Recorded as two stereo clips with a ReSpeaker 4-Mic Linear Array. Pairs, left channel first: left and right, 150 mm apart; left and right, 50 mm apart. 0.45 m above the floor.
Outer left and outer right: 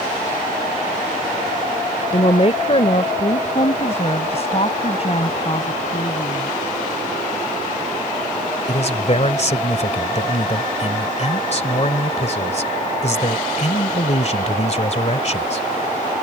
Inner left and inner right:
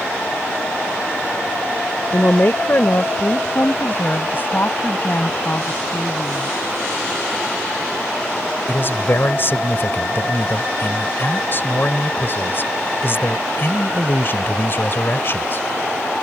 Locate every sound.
2.1 s a woman speaking: 45° left (ahead or behind)
8.7 s a man speaking: 45° left (ahead or behind)